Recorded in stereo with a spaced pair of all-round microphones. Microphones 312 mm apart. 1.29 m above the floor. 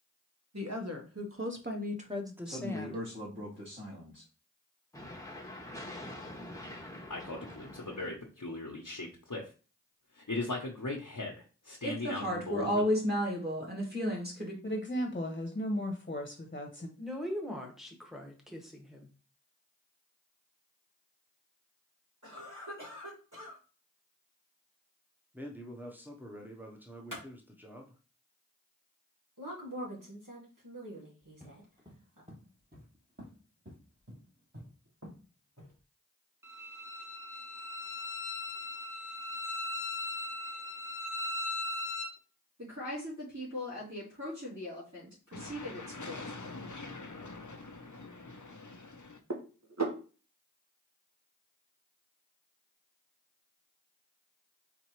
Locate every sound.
0.5 s a woman speaking: 60° right (ahead or behind), 1.2 m; by 3.0 s 20° left (ahead or behind), 0.7 m
2.5 s a man speaking: 35° right (ahead or behind), 2.5 m
4.9 s an explosion: 10° left (ahead or behind), 0.9 m
7.1 s a man speaking: 75° left (ahead or behind), 0.8 m
11.8 s a woman speaking: 30° right (ahead or behind), 2 m
14.6 s a woman speaking: 30° left (ahead or behind), 0.8 m
17.0 s a woman speaking: centre (ahead or behind), 1.1 m
22.2 s a cough: 70° right (ahead or behind), 3 m
25.3 s a man speaking: 5° right (ahead or behind), 0.7 m
27.1 s a clap: 75° right (ahead or behind), 1.9 m
29.4 s a woman speaking: 85° right, 1.9 m
31.2 s footsteps: centre (ahead or behind), 1.4 m; by 35.9 s 55° right (ahead or behind), 3 m
36.4 s a violin: 75° right (ahead or behind), 0.8 m
42.6 s a woman speaking: 60° right (ahead or behind), 2.5 m
45.3 s an explosion: 65° left (ahead or behind), 0.6 m
49.3 s dishes clattering: 55° right (ahead or behind), 0.8 m